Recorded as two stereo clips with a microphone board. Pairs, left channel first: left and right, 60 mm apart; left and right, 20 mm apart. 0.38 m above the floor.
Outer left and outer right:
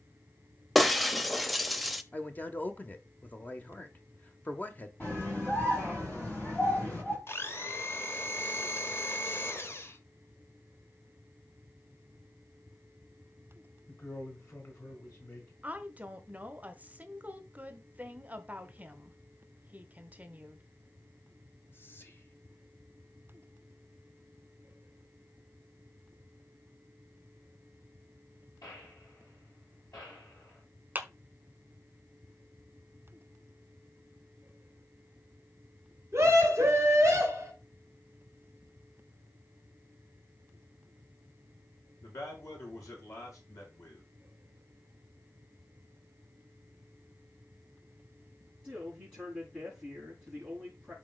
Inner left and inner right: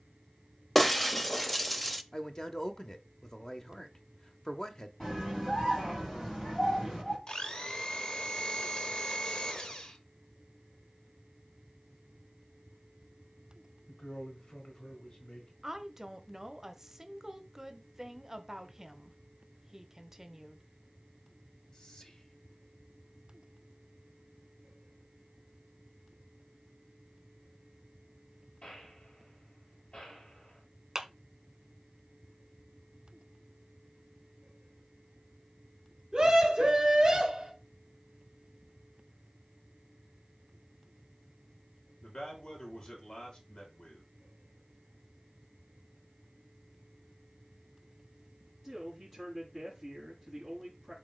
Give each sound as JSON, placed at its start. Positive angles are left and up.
{"t": 0.8, "sound": "breaking glass", "side_deg": 0, "distance_m": 0.6}
{"t": 2.1, "sound": "a man speaking", "side_deg": 30, "distance_m": 0.9}
{"t": 5.0, "sound": "a scream", "side_deg": 25, "distance_m": 2.5}
{"t": 7.3, "sound": "a blender", "side_deg": 45, "distance_m": 1.0}
{"t": 13.9, "sound": "a man speaking", "side_deg": 55, "distance_m": 4.0}
{"t": 15.6, "sound": "a woman speaking", "side_deg": -25, "distance_m": 0.9}
{"t": 21.7, "sound": "whispering", "side_deg": 40, "distance_m": 1.2}
{"t": 28.6, "sound": "a gunshot", "side_deg": 80, "distance_m": 5.0}
{"t": 30.9, "sound": "a clap", "side_deg": -25, "distance_m": 1.1}
{"t": 36.1, "sound": "a scream", "side_deg": -45, "distance_m": 3.5}
{"t": 42.0, "sound": "a man speaking", "side_deg": 65, "distance_m": 5.0}
{"t": 48.6, "sound": "a man speaking", "side_deg": 0, "distance_m": 3.5}